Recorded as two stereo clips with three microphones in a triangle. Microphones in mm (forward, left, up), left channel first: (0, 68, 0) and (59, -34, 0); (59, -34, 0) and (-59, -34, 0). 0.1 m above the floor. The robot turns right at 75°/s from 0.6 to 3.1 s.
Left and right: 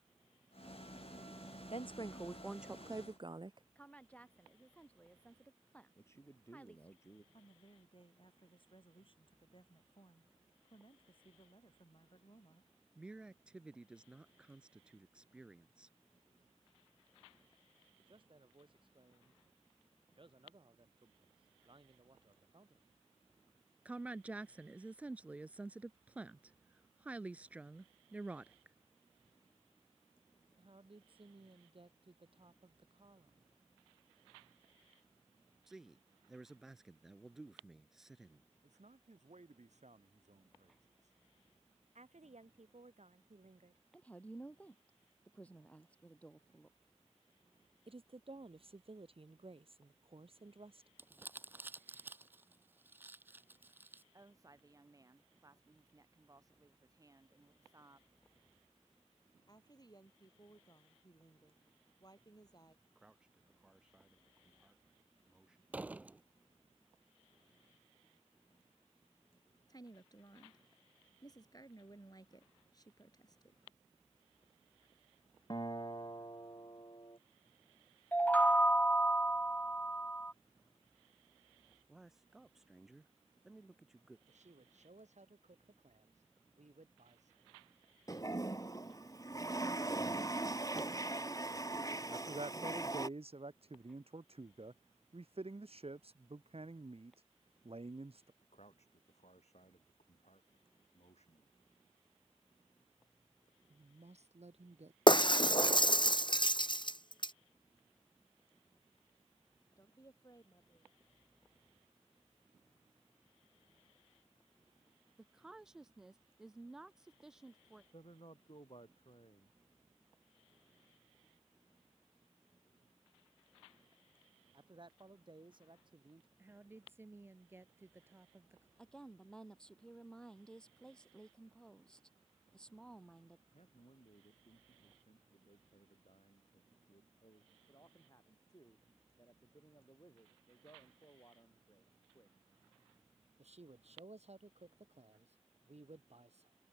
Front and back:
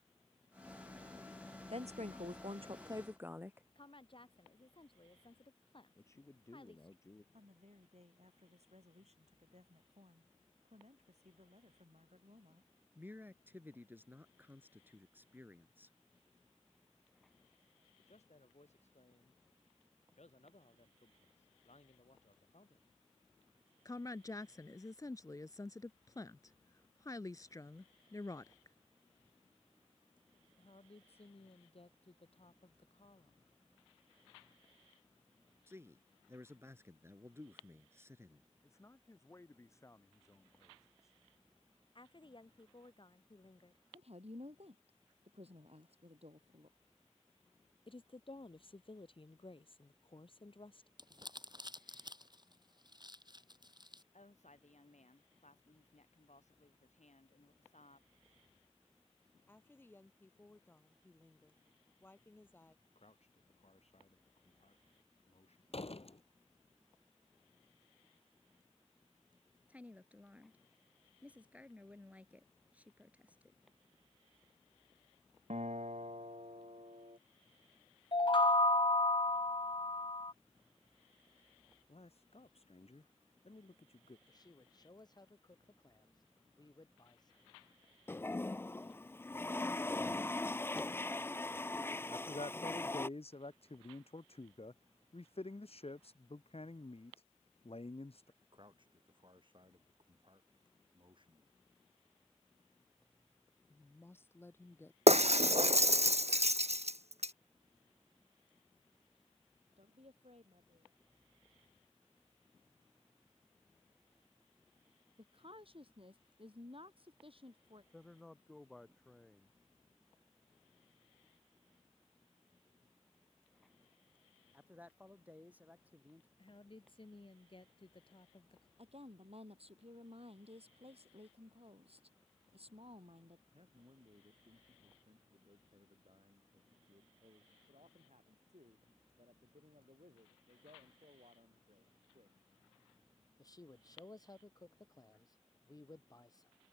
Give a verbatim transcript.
Then sprinkle with one chopped clove of garlic. Comrade Jackson is essentially a sensitive plant. What she would do Highly without Judith. On the very day after this resolution took a definite form, Clement received a letter from Margaret Wilmot. Mere activity does not constitute experience. Just then a voice exclaimed, "Here's another of them tubers, lying in the water of the fountain." Comrade Jackson is essentially a sensitive plant, highly strung, neurotic. How did Simeon get to the top of the column? See, there is a basket that will do for me to sit in. It's not his way to be sounding his own praises. After the young people were gone, he lingered. And how do you know that? The prisoner asked with a doleful look. It is the dawn of civility and grace in the coarse and rusty. Oh, sighed the young man, clasping his neck convulsively with his hand and with a sob. After the young people were gone, he lingered, wiping his eye. Crouched at the far side of the compartment, motionless. Tiny looked alarmed. Missus Gardner wouldn't like it, she protested. Why, stop, stranger. Let me look at you good. If she would show us how to cook the clams, we would buy some. After that many days of activity in Tortuga, refitting the ships, boucanning meat, laying in stock, crouched at the far side of the compartment, motionless. You must let him get. Don't be afraid, my dear. The consciousness is not sufficient for... Better not go by train. After that followed days of activity. How did Simeon get to the top of the... Again, the man of superior mind is placidly composed. The small-minded... I often wondered if innkeepers think the birthday of a dying person could pose. It often happens, too, that at the bidding of the wizard, they go and pour water on the grave. Quick. If she would show us how to cook the clams, we would buy some.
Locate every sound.
1.7 s a woman speaking: 150° left; by 3.6 s 105° right
3.8 s a woman speaking: 40° left
6.0 s a man speaking: 60° left
7.3 s a woman speaking: 160° left
12.9 s a man speaking: 130° right
18.0 s a man speaking: 15° right
23.9 s a woman speaking: 5° left
30.6 s a woman speaking: 25° right
35.7 s a man speaking: 145° right
38.6 s a man speaking: 65° right
42.0 s a woman speaking: 45° right
43.9 s a woman speaking: 165° right
47.9 s a woman speaking: 35° right
51.0 s crumpling: 130° right
54.1 s a woman speaking: straight ahead
59.5 s a woman speaking: 70° left
62.9 s a man speaking: 25° left
65.7 s a door slam: 15° left
69.7 s a woman speaking: 110° left
75.5 s a guitar: 170° left
78.1 s a chime: 45° left
81.9 s a man speaking: 25° left
84.3 s a man speaking: 55° right
88.1 s a toilet flushing: 65° left
92.1 s a man speaking: 30° right
98.4 s a man speaking: 135° left
103.7 s a woman speaking: 70° right
105.1 s breaking glass: 165° left
109.8 s a woman speaking: 175° left
115.2 s a woman speaking: 145° right
117.9 s a man speaking: 85° left
124.5 s a man speaking: 105° right
126.4 s a woman speaking: 5° left
128.8 s a woman speaking: 160° right
133.5 s a man speaking: 145° left
137.7 s a man speaking: 175° left
143.4 s a man speaking: 55° right